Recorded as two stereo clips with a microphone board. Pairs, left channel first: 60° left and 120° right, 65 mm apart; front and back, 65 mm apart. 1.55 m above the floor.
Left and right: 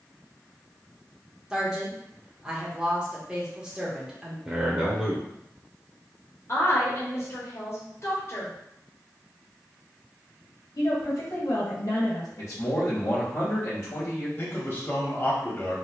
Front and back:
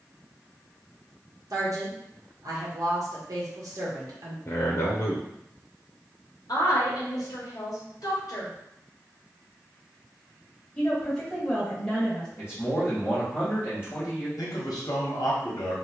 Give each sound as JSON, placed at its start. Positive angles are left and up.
{"t": 1.5, "sound": "a woman speaking", "azimuth_deg": 160, "distance_m": 1.0}
{"t": 4.5, "sound": "a man speaking", "azimuth_deg": -40, "distance_m": 0.6}
{"t": 6.5, "sound": "a woman speaking", "azimuth_deg": 15, "distance_m": 1.0}
{"t": 10.8, "sound": "a woman speaking", "azimuth_deg": 80, "distance_m": 1.5}
{"t": 12.4, "sound": "a man speaking", "azimuth_deg": 55, "distance_m": 1.1}
{"t": 14.4, "sound": "a man speaking", "azimuth_deg": 5, "distance_m": 1.1}